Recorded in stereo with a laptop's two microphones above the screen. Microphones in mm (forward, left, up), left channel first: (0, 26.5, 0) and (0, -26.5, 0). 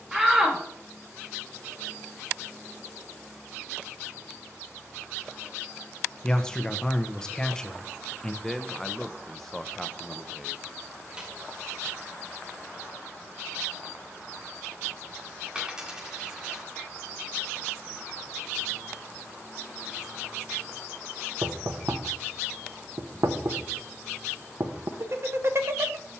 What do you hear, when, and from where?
0.1 s a shout: 5° right (ahead or behind), 0.8 m
6.2 s a man speaking: 15° left (ahead or behind), 0.8 m
8.4 s a man speaking: 10° left (ahead or behind), 0.6 m
11.2 s a snare drum: 20° right (ahead or behind), 1.8 m
15.6 s a dropped coin: 20° right (ahead or behind), 1.5 m
21.4 s knocking: 65° right (ahead or behind), 0.7 m
25.0 s laughter: 50° right (ahead or behind), 1.1 m